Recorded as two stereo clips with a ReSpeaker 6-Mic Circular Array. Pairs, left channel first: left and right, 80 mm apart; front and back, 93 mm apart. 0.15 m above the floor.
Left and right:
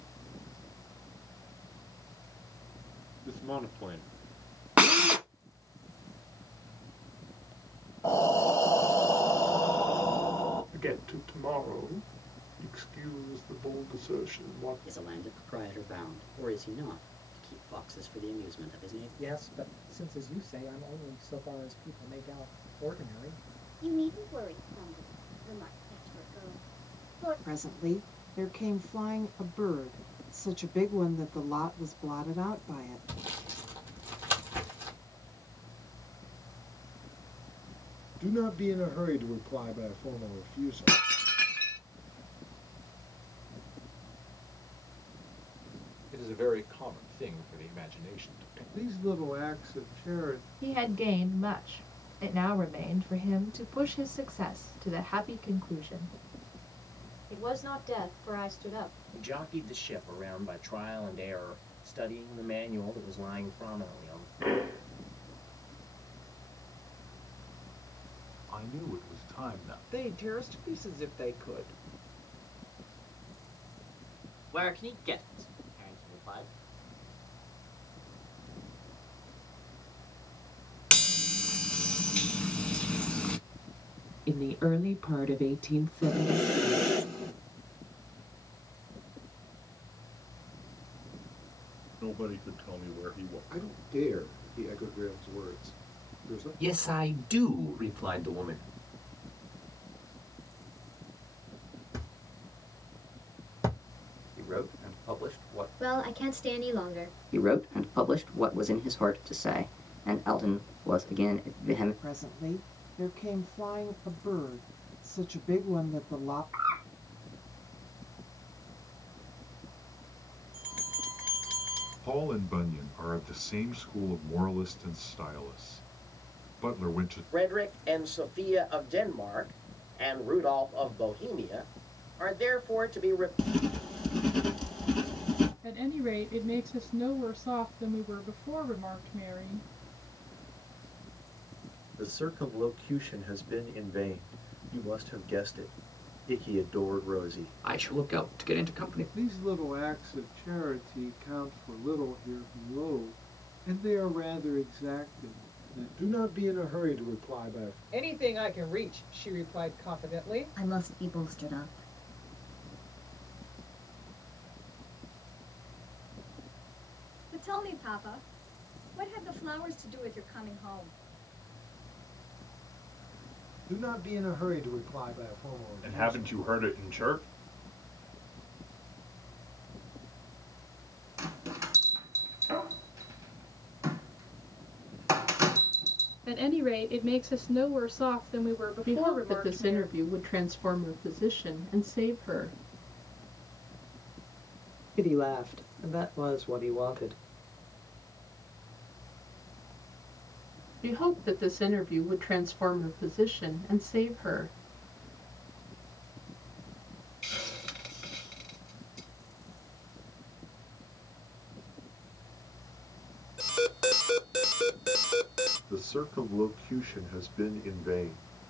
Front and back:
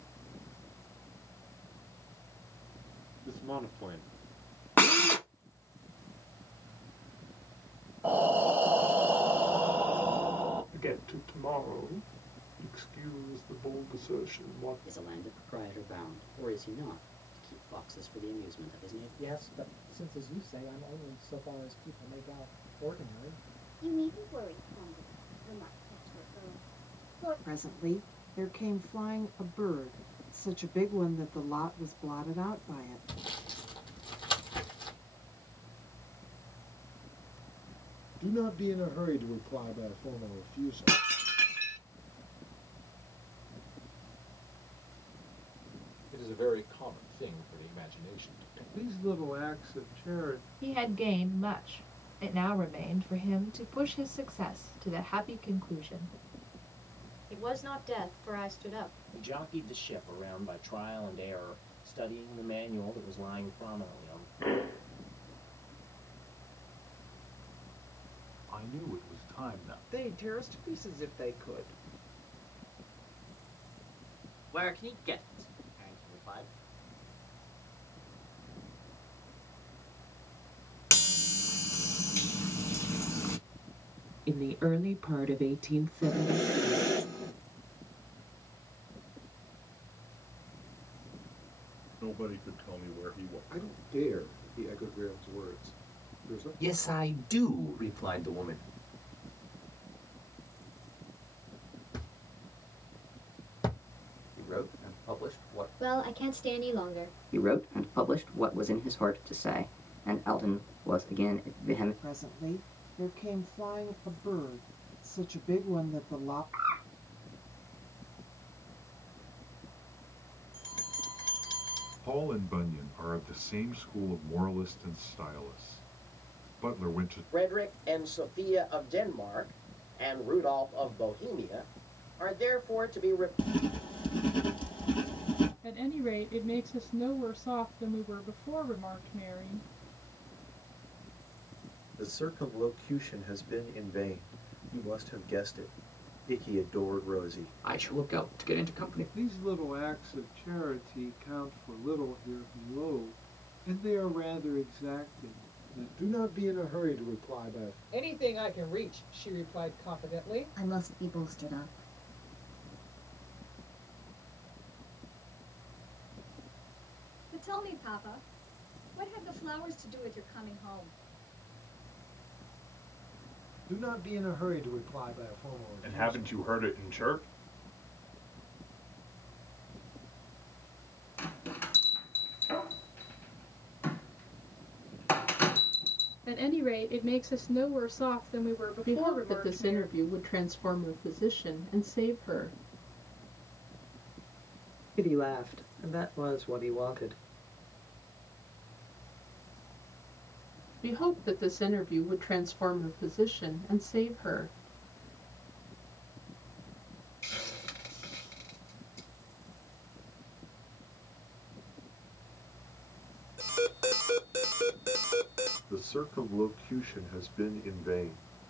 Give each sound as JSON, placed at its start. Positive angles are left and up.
{"t": 3.2, "sound": "a man speaking", "azimuth_deg": 20, "distance_m": 2.0}
{"t": 4.8, "sound": "a drill", "azimuth_deg": -40, "distance_m": 1.0}
{"t": 8.0, "sound": "breathing", "azimuth_deg": 120, "distance_m": 0.6}
{"t": 10.7, "sound": "a woman speaking", "azimuth_deg": -5, "distance_m": 2.5}
{"t": 14.8, "sound": "a man speaking", "azimuth_deg": 0, "distance_m": 1.6}
{"t": 19.2, "sound": "a man speaking", "azimuth_deg": 0, "distance_m": 2.5}
{"t": 23.8, "sound": "a woman speaking", "azimuth_deg": -10, "distance_m": 2.5}
{"t": 27.4, "sound": "a woman speaking", "azimuth_deg": -5, "distance_m": 1.2}
{"t": 33.1, "sound": "sawing", "azimuth_deg": -25, "distance_m": 1.3}
{"t": 38.2, "sound": "a man speaking", "azimuth_deg": 5, "distance_m": 2.5}
{"t": 40.9, "sound": "dishes clattering", "azimuth_deg": 135, "distance_m": 1.1}
{"t": 46.1, "sound": "a man speaking", "azimuth_deg": -15, "distance_m": 2.5}
{"t": 48.7, "sound": "a man speaking", "azimuth_deg": -105, "distance_m": 1.6}
{"t": 50.6, "sound": "a woman speaking", "azimuth_deg": -110, "distance_m": 1.4}
{"t": 57.3, "sound": "a woman speaking", "azimuth_deg": 100, "distance_m": 1.4}
{"t": 59.1, "sound": "a man speaking", "azimuth_deg": -5, "distance_m": 2.0}
{"t": 64.4, "sound": "a pop", "azimuth_deg": -35, "distance_m": 2.5}
{"t": 68.5, "sound": "a man speaking", "azimuth_deg": -145, "distance_m": 1.1}
{"t": 69.9, "sound": "a woman speaking", "azimuth_deg": 35, "distance_m": 1.4}
{"t": 74.5, "sound": "a man speaking", "azimuth_deg": 30, "distance_m": 1.6}
{"t": 80.9, "sound": "a chime", "azimuth_deg": 25, "distance_m": 0.6}
{"t": 84.3, "sound": "a woman speaking", "azimuth_deg": 135, "distance_m": 1.4}
{"t": 86.0, "sound": "breathing", "azimuth_deg": 10, "distance_m": 2.0}
{"t": 92.0, "sound": "a man speaking", "azimuth_deg": 25, "distance_m": 1.7}
{"t": 93.5, "sound": "a man speaking", "azimuth_deg": 5, "distance_m": 1.8}
{"t": 96.6, "sound": "a man speaking", "azimuth_deg": -25, "distance_m": 1.6}
{"t": 101.9, "sound": "a thud", "azimuth_deg": -40, "distance_m": 2.0}
{"t": 104.4, "sound": "a man speaking", "azimuth_deg": -25, "distance_m": 2.5}
{"t": 105.8, "sound": "a woman speaking", "azimuth_deg": -5, "distance_m": 2.0}
{"t": 107.3, "sound": "a man speaking", "azimuth_deg": -15, "distance_m": 1.1}
{"t": 112.0, "sound": "a woman speaking", "azimuth_deg": 15, "distance_m": 2.0}
{"t": 116.5, "sound": "a bird", "azimuth_deg": -130, "distance_m": 0.8}
{"t": 120.5, "sound": "a bell", "azimuth_deg": -20, "distance_m": 2.5}
{"t": 122.0, "sound": "a man speaking", "azimuth_deg": 175, "distance_m": 1.1}
{"t": 127.3, "sound": "a man speaking", "azimuth_deg": -10, "distance_m": 2.5}
{"t": 133.4, "sound": "writing", "azimuth_deg": 5, "distance_m": 2.0}
{"t": 135.6, "sound": "a woman speaking", "azimuth_deg": -40, "distance_m": 1.9}
{"t": 142.0, "sound": "a man speaking", "azimuth_deg": -30, "distance_m": 1.7}
{"t": 147.6, "sound": "a man speaking", "azimuth_deg": 0, "distance_m": 1.6}
{"t": 149.1, "sound": "a man speaking", "azimuth_deg": -65, "distance_m": 1.7}
{"t": 156.0, "sound": "a man speaking", "azimuth_deg": -25, "distance_m": 2.0}
{"t": 157.9, "sound": "a woman speaking", "azimuth_deg": -15, "distance_m": 2.5}
{"t": 160.6, "sound": "a woman speaking", "azimuth_deg": 15, "distance_m": 2.0}
{"t": 167.3, "sound": "a woman speaking", "azimuth_deg": -20, "distance_m": 2.0}
{"t": 173.7, "sound": "a man speaking", "azimuth_deg": -125, "distance_m": 1.1}
{"t": 175.8, "sound": "a man speaking", "azimuth_deg": -35, "distance_m": 1.7}
{"t": 181.2, "sound": "a bell", "azimuth_deg": -55, "distance_m": 0.5}
{"t": 186.3, "sound": "a woman speaking", "azimuth_deg": -15, "distance_m": 1.6}
{"t": 188.9, "sound": "a woman speaking", "azimuth_deg": -35, "distance_m": 2.5}
{"t": 195.0, "sound": "a man speaking", "azimuth_deg": -10, "distance_m": 1.7}
{"t": 200.8, "sound": "a woman speaking", "azimuth_deg": -30, "distance_m": 2.0}
{"t": 207.2, "sound": "a hiss", "azimuth_deg": 10, "distance_m": 1.7}
{"t": 213.4, "sound": "an alarm", "azimuth_deg": -160, "distance_m": 0.7}
{"t": 215.7, "sound": "a man speaking", "azimuth_deg": -50, "distance_m": 1.3}